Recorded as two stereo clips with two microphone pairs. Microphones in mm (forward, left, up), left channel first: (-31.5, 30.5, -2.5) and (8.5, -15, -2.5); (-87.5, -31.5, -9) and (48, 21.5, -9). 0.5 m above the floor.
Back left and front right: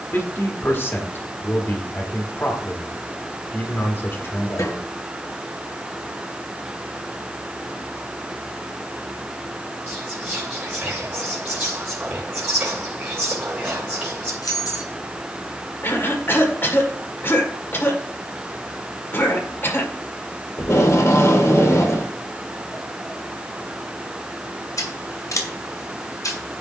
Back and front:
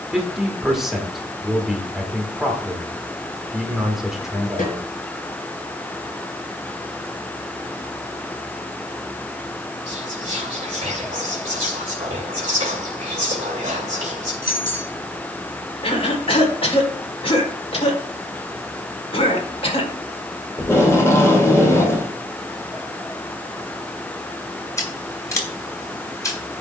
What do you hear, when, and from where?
0.1 s a man speaking: 110° left, 1.6 m
4.6 s a snare drum: 170° left, 5.5 m
9.9 s whispering: 10° right, 1.8 m
14.4 s keys jangling: 140° left, 4 m
15.8 s a cough: 170° left, 1.8 m
20.6 s tape being pulled: 135° left, 1.9 m
24.8 s scissors: 135° left, 2.5 m